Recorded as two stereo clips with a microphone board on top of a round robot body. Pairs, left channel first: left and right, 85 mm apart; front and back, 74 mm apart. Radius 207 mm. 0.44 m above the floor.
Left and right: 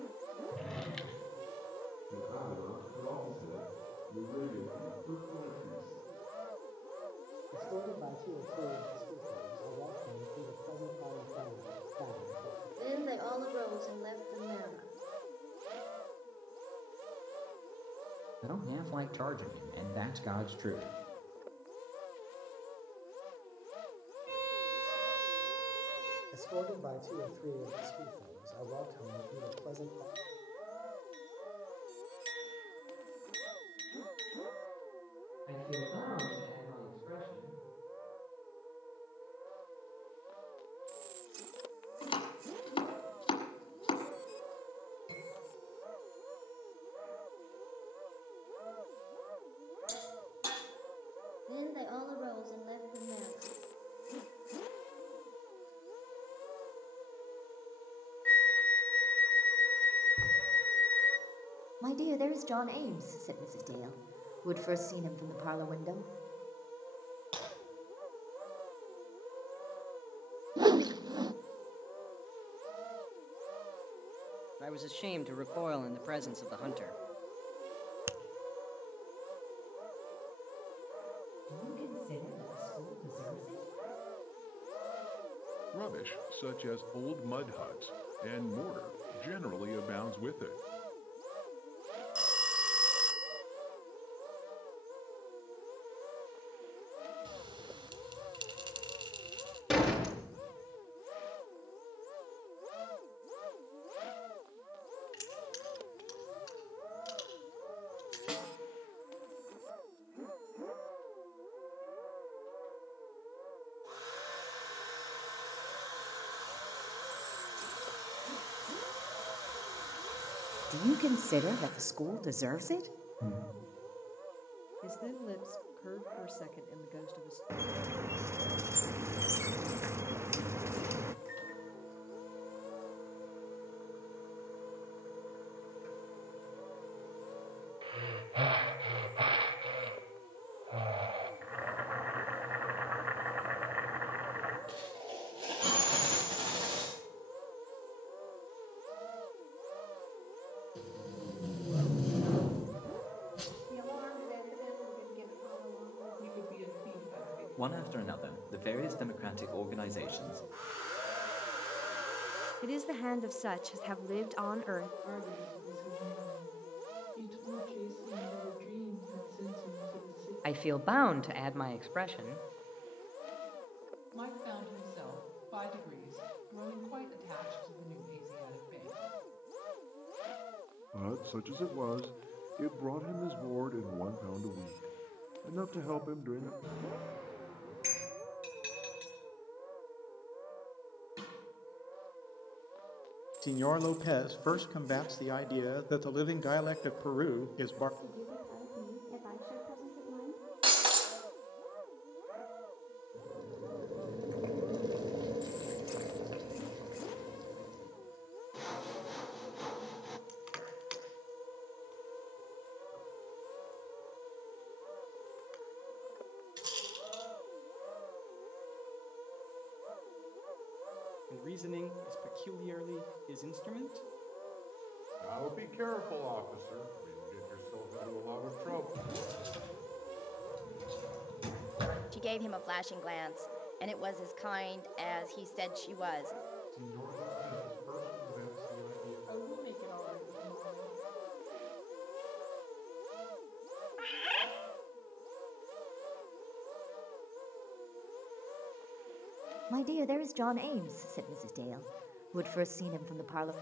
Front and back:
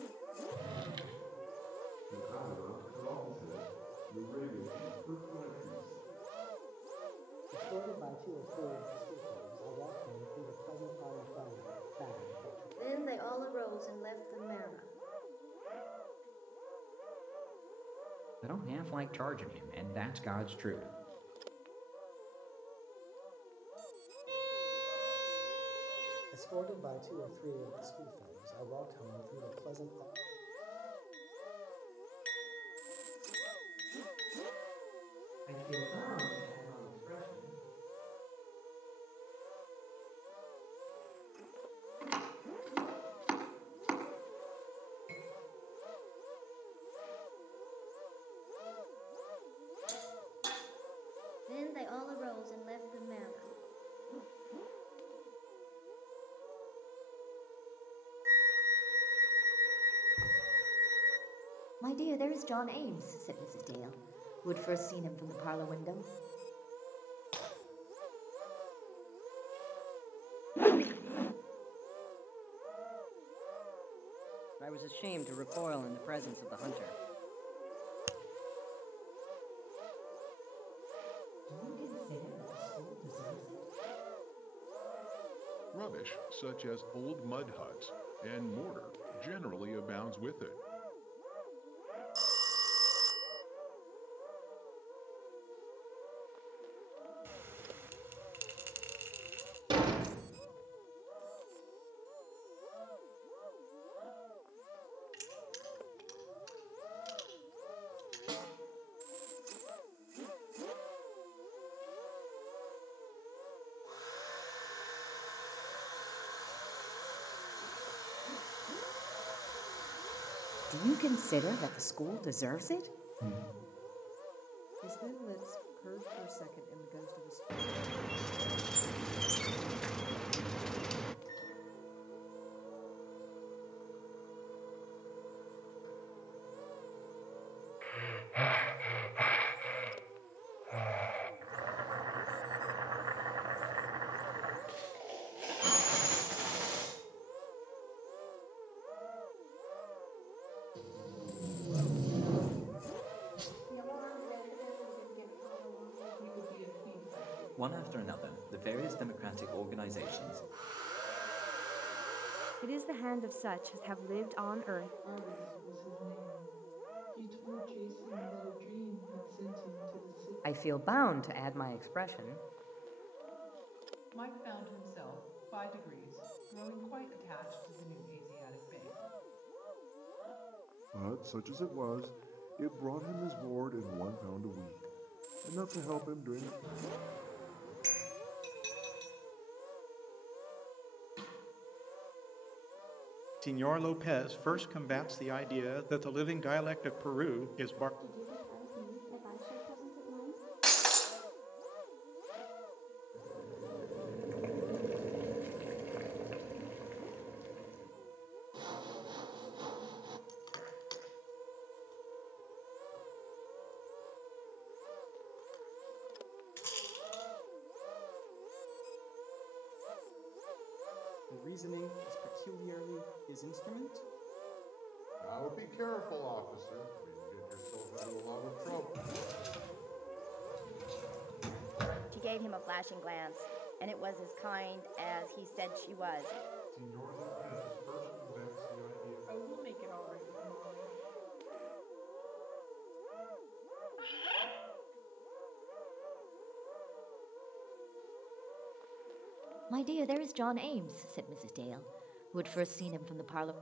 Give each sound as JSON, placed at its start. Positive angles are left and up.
{"t": 0.5, "sound": "a drawer", "azimuth_deg": 175, "distance_m": 2.0}
{"t": 2.1, "sound": "a man speaking", "azimuth_deg": -120, "distance_m": 7.5}
{"t": 7.5, "sound": "a man speaking", "azimuth_deg": -110, "distance_m": 2.0}
{"t": 12.8, "sound": "a woman speaking", "azimuth_deg": -50, "distance_m": 2.5}
{"t": 18.4, "sound": "a man speaking", "azimuth_deg": -105, "distance_m": 1.2}
{"t": 24.3, "sound": "a violin", "azimuth_deg": -150, "distance_m": 3.0}
{"t": 26.3, "sound": "a man speaking", "azimuth_deg": -140, "distance_m": 2.5}
{"t": 30.1, "sound": "a clink", "azimuth_deg": -75, "distance_m": 4.5}
{"t": 35.5, "sound": "a man speaking", "azimuth_deg": -130, "distance_m": 9.5}
{"t": 42.0, "sound": "chopping", "azimuth_deg": 105, "distance_m": 1.7}
{"t": 45.1, "sound": "cutlery clinking", "azimuth_deg": -115, "distance_m": 9.0}
{"t": 49.9, "sound": "a crack", "azimuth_deg": -145, "distance_m": 9.0}
{"t": 51.5, "sound": "a woman speaking", "azimuth_deg": -95, "distance_m": 2.0}
{"t": 58.2, "sound": "a flute", "azimuth_deg": 155, "distance_m": 1.6}
{"t": 60.2, "sound": "writing", "azimuth_deg": -135, "distance_m": 1.1}
{"t": 61.8, "sound": "a woman speaking", "azimuth_deg": -45, "distance_m": 1.8}
{"t": 67.3, "sound": "breaking glass", "azimuth_deg": -75, "distance_m": 5.0}
{"t": 70.6, "sound": "a whoosh", "azimuth_deg": -60, "distance_m": 0.6}
{"t": 74.6, "sound": "a man speaking", "azimuth_deg": -10, "distance_m": 0.8}
{"t": 78.1, "sound": "a finger snap", "azimuth_deg": -140, "distance_m": 0.6}
{"t": 81.5, "sound": "a woman speaking", "azimuth_deg": 175, "distance_m": 4.5}
{"t": 85.7, "sound": "a man speaking", "azimuth_deg": 45, "distance_m": 0.7}
{"t": 92.2, "sound": "a phone ringing", "azimuth_deg": -165, "distance_m": 0.6}
{"t": 97.2, "sound": "a bell", "azimuth_deg": -120, "distance_m": 1.0}
{"t": 99.7, "sound": "a door slam", "azimuth_deg": -175, "distance_m": 6.5}
{"t": 105.1, "sound": "crushing", "azimuth_deg": 140, "distance_m": 3.5}
{"t": 108.3, "sound": "a snare drum", "azimuth_deg": -170, "distance_m": 3.5}
{"t": 113.8, "sound": "a hair dryer", "azimuth_deg": -45, "distance_m": 4.5}
{"t": 120.7, "sound": "a woman speaking", "azimuth_deg": -45, "distance_m": 1.0}
{"t": 123.2, "sound": "breathing", "azimuth_deg": -135, "distance_m": 4.0}
{"t": 124.8, "sound": "a woman speaking", "azimuth_deg": 25, "distance_m": 1.0}
{"t": 127.5, "sound": "a squeak", "azimuth_deg": -80, "distance_m": 0.7}
{"t": 131.2, "sound": "a microwave", "azimuth_deg": -25, "distance_m": 3.0}
{"t": 137.8, "sound": "breathing", "azimuth_deg": -70, "distance_m": 1.1}
{"t": 141.4, "sound": "boiling", "azimuth_deg": -155, "distance_m": 1.9}
{"t": 144.7, "sound": "a dropped coin", "azimuth_deg": -115, "distance_m": 5.0}
{"t": 150.8, "sound": "tape being pulled", "azimuth_deg": -175, "distance_m": 5.5}
{"t": 153.7, "sound": "a woman speaking", "azimuth_deg": -45, "distance_m": 4.0}
{"t": 156.2, "sound": "a woman speaking", "azimuth_deg": -155, "distance_m": 9.5}
{"t": 157.6, "sound": "a man speaking", "azimuth_deg": 145, "distance_m": 1.8}
{"t": 160.5, "sound": "a hair dryer", "azimuth_deg": -150, "distance_m": 7.0}
{"t": 162.6, "sound": "a woman speaking", "azimuth_deg": -165, "distance_m": 0.7}
{"t": 165.0, "sound": "a woman speaking", "azimuth_deg": -165, "distance_m": 7.5}
{"t": 170.4, "sound": "a man speaking", "azimuth_deg": -20, "distance_m": 1.0}
{"t": 174.1, "sound": "a woman speaking", "azimuth_deg": -60, "distance_m": 4.0}
{"t": 180.9, "sound": "a man speaking", "azimuth_deg": -150, "distance_m": 0.9}
{"t": 186.6, "sound": "a bicycle bell", "azimuth_deg": -145, "distance_m": 9.5}
{"t": 188.4, "sound": "dishes clattering", "azimuth_deg": -160, "distance_m": 7.5}
{"t": 191.2, "sound": "a snare drum", "azimuth_deg": -140, "distance_m": 8.5}
{"t": 193.4, "sound": "a man speaking", "azimuth_deg": 80, "distance_m": 1.0}
{"t": 198.0, "sound": "a woman speaking", "azimuth_deg": -145, "distance_m": 2.0}
{"t": 200.6, "sound": "breaking glass", "azimuth_deg": -85, "distance_m": 3.0}
{"t": 203.1, "sound": "boiling", "azimuth_deg": -120, "distance_m": 2.5}
{"t": 208.5, "sound": "sawing", "azimuth_deg": 180, "distance_m": 0.8}
{"t": 210.3, "sound": "crushing", "azimuth_deg": -15, "distance_m": 3.0}
{"t": 216.6, "sound": "a rattle", "azimuth_deg": -60, "distance_m": 3.0}
{"t": 221.3, "sound": "a man speaking", "azimuth_deg": -15, "distance_m": 1.1}
{"t": 225.2, "sound": "a man speaking", "azimuth_deg": -30, "distance_m": 2.0}
{"t": 228.9, "sound": "a drawer", "azimuth_deg": -95, "distance_m": 4.5}
{"t": 232.1, "sound": "a woman speaking", "azimuth_deg": 180, "distance_m": 0.8}
{"t": 236.7, "sound": "a man speaking", "azimuth_deg": -135, "distance_m": 6.0}
{"t": 239.3, "sound": "a woman speaking", "azimuth_deg": 115, "distance_m": 1.7}
{"t": 244.0, "sound": "a bird", "azimuth_deg": 5, "distance_m": 1.0}
{"t": 249.7, "sound": "a woman speaking", "azimuth_deg": -115, "distance_m": 0.8}